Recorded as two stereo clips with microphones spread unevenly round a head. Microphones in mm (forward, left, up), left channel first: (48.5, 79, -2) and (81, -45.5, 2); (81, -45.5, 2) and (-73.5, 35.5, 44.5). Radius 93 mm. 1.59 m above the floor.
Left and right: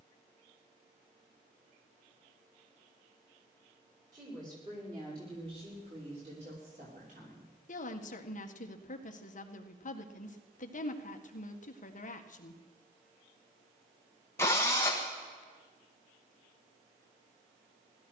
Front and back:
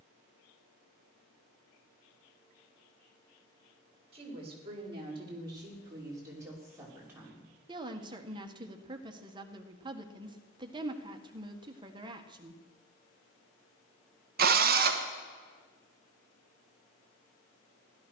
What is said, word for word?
Still uncertain as to the purposes of the Republicans, the Democrats moved to further action.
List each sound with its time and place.
4.1 s a woman speaking: 150° right, 5 m; by 7.5 s 125° right, 6 m
7.7 s a woman speaking: 85° left, 1.6 m
14.4 s a drill: straight behind, 1.2 m